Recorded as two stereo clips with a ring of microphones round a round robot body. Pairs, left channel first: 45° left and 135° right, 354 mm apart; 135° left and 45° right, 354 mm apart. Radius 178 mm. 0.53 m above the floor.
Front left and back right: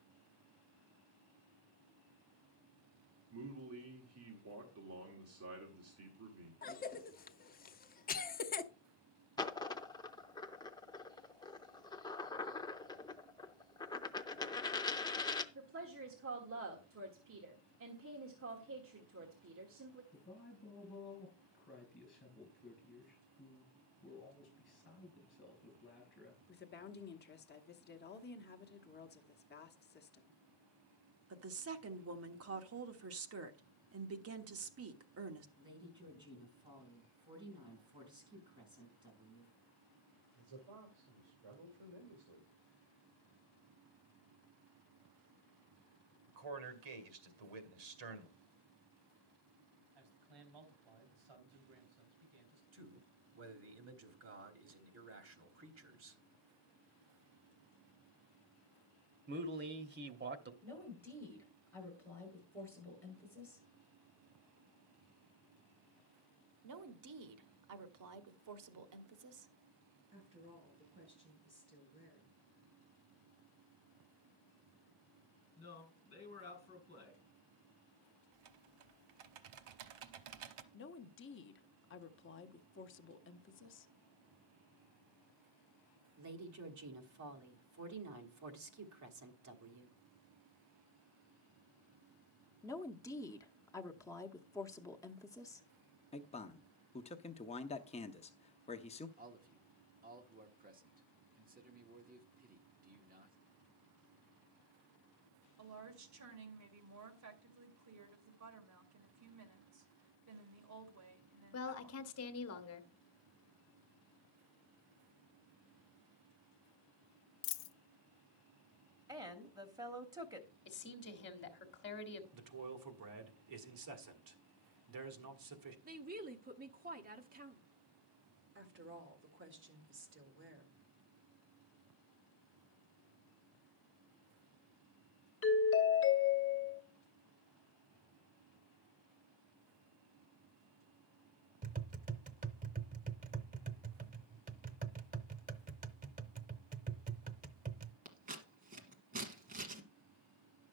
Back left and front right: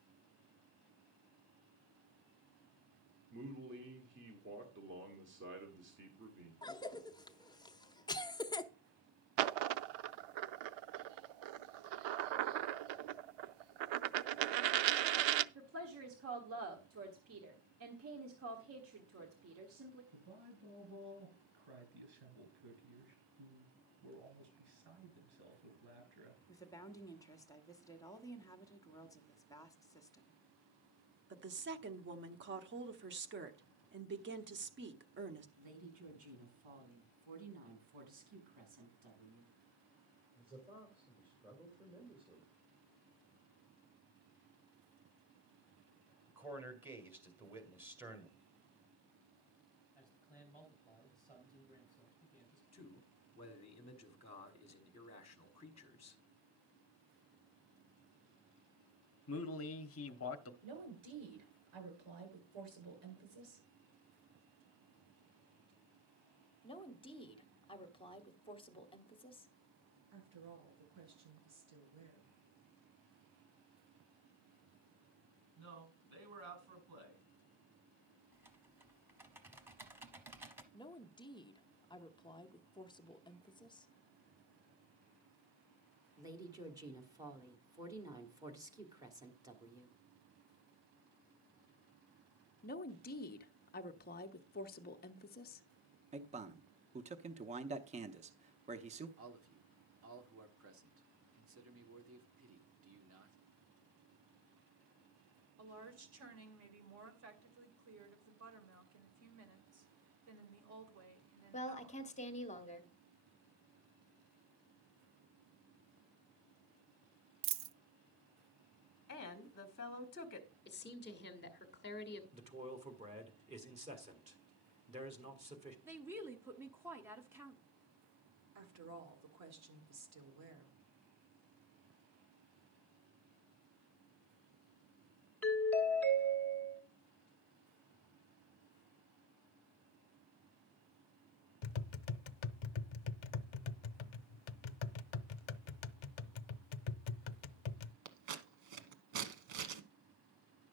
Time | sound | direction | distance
3.3 | a man speaking | 95° right | 1.8 m
6.6 | a cough | 70° left | 0.7 m
9.4 | a dropped coin | 35° right | 0.5 m
15.6 | a woman speaking | 90° right | 1.4 m
20.1 | a man speaking | 20° right | 4.5 m
26.5 | a woman speaking | 65° left | 1.1 m
31.3 | a woman speaking | 95° right | 1.1 m
35.6 | a woman speaking | 55° right | 4.5 m
40.4 | a man speaking | 120° right | 2.5 m
46.3 | a man speaking | 130° right | 2 m
50.0 | a man speaking | 125° right | 3 m
52.7 | a man speaking | 160° right | 1.4 m
59.3 | a man speaking | 175° left | 0.9 m
60.6 | a woman speaking | 40° right | 8 m
66.6 | a woman speaking | 150° right | 1.1 m
70.1 | a woman speaking | 60° right | 7.5 m
75.6 | a man speaking | 30° right | 6 m
78.3 | typing on a keyboard | 130° right | 1.0 m
80.7 | a woman speaking | 65° left | 0.7 m
86.2 | a woman speaking | 120° right | 1.5 m
92.6 | a woman speaking | 115° left | 0.7 m
96.1 | a man speaking | straight ahead | 0.7 m
99.2 | a man speaking | 80° right | 1.4 m
105.6 | a woman speaking | 95° right | 2.5 m
111.5 | a woman speaking | 70° left | 1.3 m
117.4 | a dropped coin | 10° right | 0.5 m
119.1 | a woman speaking | 155° left | 1.2 m
120.7 | a woman speaking | 90° left | 1.5 m
122.3 | a man speaking | 115° right | 1.9 m
125.8 | a woman speaking | 120° right | 1.0 m
128.6 | a woman speaking | 80° right | 2 m
135.4 | a doorbell | 55° left | 1.2 m
141.6 | tapping | 155° left | 0.5 m
148.1 | scissors | 65° right | 1.2 m